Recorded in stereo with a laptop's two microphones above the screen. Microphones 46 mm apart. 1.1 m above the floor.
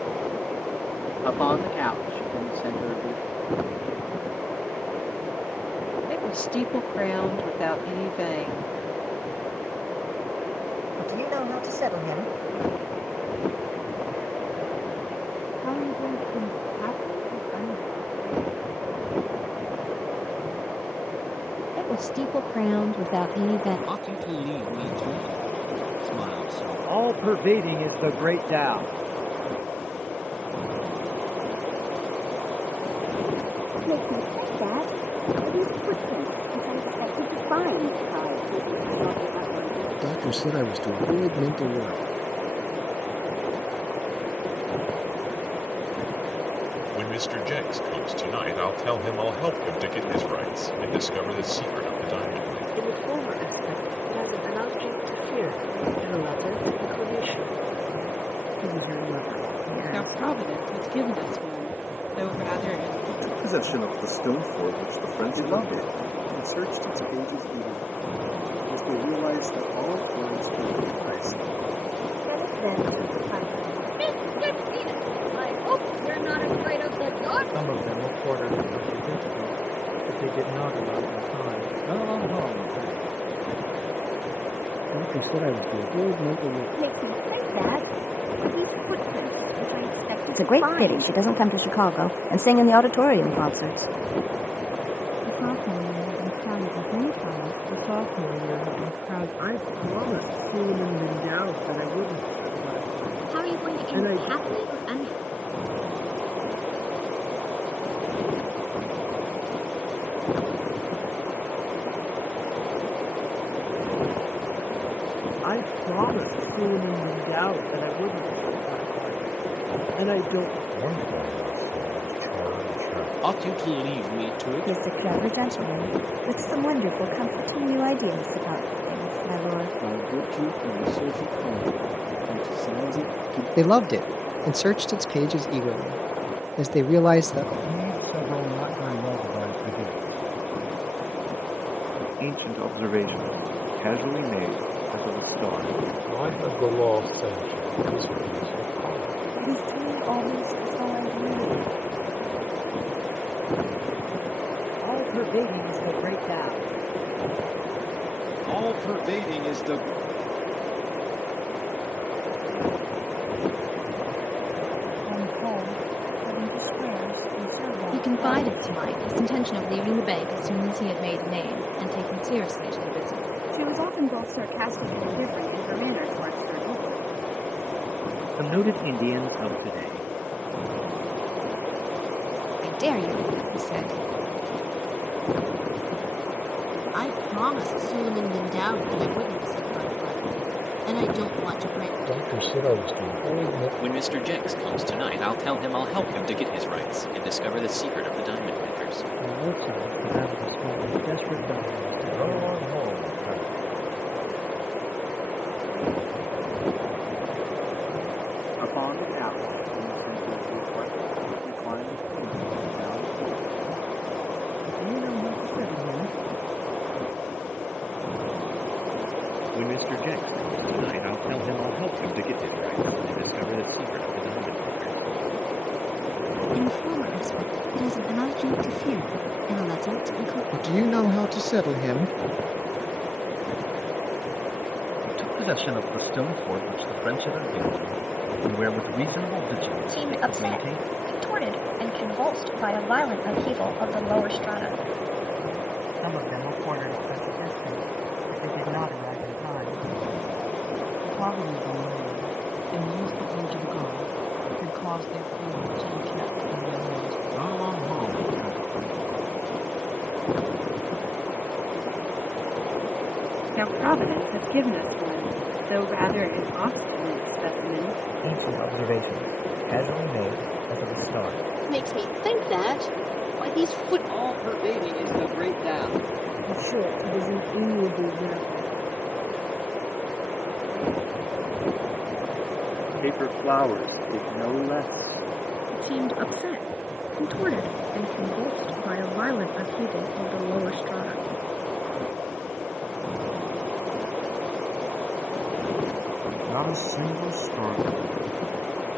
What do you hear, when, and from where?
1.2 s a man speaking: 45° left (ahead or behind)
6.1 s a woman speaking: 25° left (ahead or behind)
11.0 s a man speaking: 70° right (ahead or behind)
15.6 s a woman speaking: 75° left (ahead or behind)
21.8 s a woman speaking: 20° left (ahead or behind)
23.9 s a man speaking: 15° right (ahead or behind)
26.9 s a man speaking: 40° right (ahead or behind)
33.9 s a woman speaking: 70° right (ahead or behind)
40.0 s a man speaking: centre (ahead or behind)
46.9 s a man speaking: 5° right (ahead or behind)
52.8 s a woman speaking: 30° right (ahead or behind)
58.6 s a woman speaking: 45° right (ahead or behind)
59.9 s a woman speaking: 15° left (ahead or behind)
63.1 s a man speaking: 70° left (ahead or behind)
65.4 s a man speaking: 80° left
72.3 s a woman speaking: 55° right (ahead or behind)
74.0 s a woman speaking: 25° right (ahead or behind)
77.5 s a man speaking: 25° right (ahead or behind)
81.8 s a man speaking: 25° right (ahead or behind)
84.9 s a man speaking: 35° right (ahead or behind)
86.8 s a woman speaking: 45° right (ahead or behind)
90.3 s a woman speaking: 55° left (ahead or behind)
95.3 s a woman speaking: 40° left (ahead or behind)
97.7 s a woman speaking: 30° right (ahead or behind)
99.4 s a woman speaking: 55° right (ahead or behind)
103.3 s a woman speaking: 20° right (ahead or behind)
115.4 s a woman speaking: 60° left (ahead or behind)
120.7 s a man speaking: 65° right (ahead or behind)
123.2 s a man speaking: 5° left (ahead or behind)
124.7 s a woman speaking: 60° right (ahead or behind)
129.8 s a man speaking: centre (ahead or behind)
133.6 s a man speaking: 20° right (ahead or behind)
137.7 s a man speaking: 35° left (ahead or behind)
142.2 s a man speaking: 40° right (ahead or behind)
146.1 s a man speaking: 30° left (ahead or behind)
149.4 s a woman speaking: 80° right
154.8 s a man speaking: 65° left (ahead or behind)
158.5 s a man speaking: 10° right (ahead or behind)
165.1 s a woman speaking: 55° right (ahead or behind)
167.9 s a woman speaking: 20° left (ahead or behind)
173.5 s a woman speaking: 75° right (ahead or behind)
178.4 s a man speaking: 45° right (ahead or behind)
182.6 s a woman speaking: 5° right (ahead or behind)
186.9 s a woman speaking: centre (ahead or behind)
192.0 s a man speaking: 25° left (ahead or behind)
193.8 s a man speaking: 10° right (ahead or behind)
199.2 s a man speaking: 30° right (ahead or behind)
202.1 s a man speaking: 75° right (ahead or behind)
208.6 s a man speaking: 70° left (ahead or behind)
214.7 s a man speaking: 70° right (ahead or behind)
219.6 s a man speaking: 35° right (ahead or behind)
226.6 s a woman speaking: 10° right (ahead or behind)
230.5 s a man speaking: centre (ahead or behind)
235.1 s a man speaking: 30° right (ahead or behind)
239.8 s a woman speaking: 20° left (ahead or behind)
246.0 s a man speaking: 65° right (ahead or behind)
251.0 s a woman speaking: 20° right (ahead or behind)
257.3 s a man speaking: 15° right (ahead or behind)
263.6 s a woman speaking: 40° right (ahead or behind)
268.2 s a man speaking: 60° left (ahead or behind)
271.7 s a woman speaking: 20° left (ahead or behind)
274.1 s a man speaking: 25° right (ahead or behind)
276.5 s a woman speaking: 70° right (ahead or behind)
282.8 s a woman speaking: 45° left (ahead or behind)
285.7 s a woman speaking: 25° right (ahead or behind)
296.5 s a man speaking: 70° right (ahead or behind)